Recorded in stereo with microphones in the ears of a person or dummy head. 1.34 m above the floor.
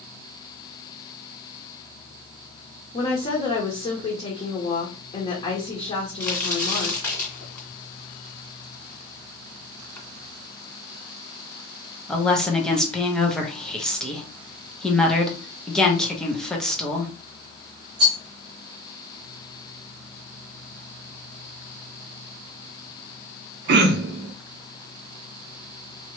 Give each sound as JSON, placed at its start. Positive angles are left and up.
{"t": 2.9, "sound": "a woman speaking", "side_deg": 20, "distance_m": 1.0}
{"t": 6.2, "sound": "a crack", "side_deg": 20, "distance_m": 2.5}
{"t": 12.1, "sound": "a woman speaking", "side_deg": 10, "distance_m": 1.0}
{"t": 18.0, "sound": "a rattle", "side_deg": -30, "distance_m": 0.9}
{"t": 23.7, "sound": "throat clearing", "side_deg": -60, "distance_m": 0.5}